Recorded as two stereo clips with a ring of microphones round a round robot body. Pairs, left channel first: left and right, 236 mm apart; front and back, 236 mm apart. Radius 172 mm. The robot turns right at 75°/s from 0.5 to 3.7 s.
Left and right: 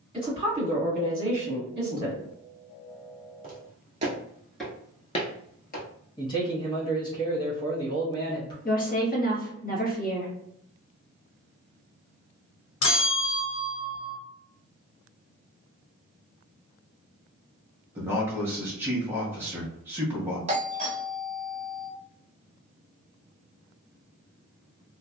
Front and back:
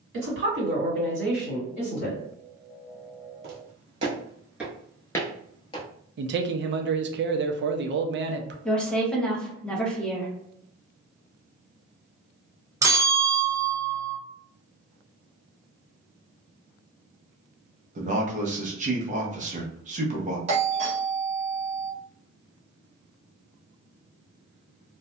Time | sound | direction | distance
0.1 | a woman speaking | 155° right | 1.9 m
3.4 | footsteps | 150° right | 1.1 m
6.2 | a man speaking | 160° left | 0.5 m
8.7 | a woman speaking | 85° left | 1.1 m
12.8 | a bell | 105° left | 1.0 m
17.9 | a man speaking | 165° right | 0.7 m
20.5 | a doorbell | 135° right | 1.0 m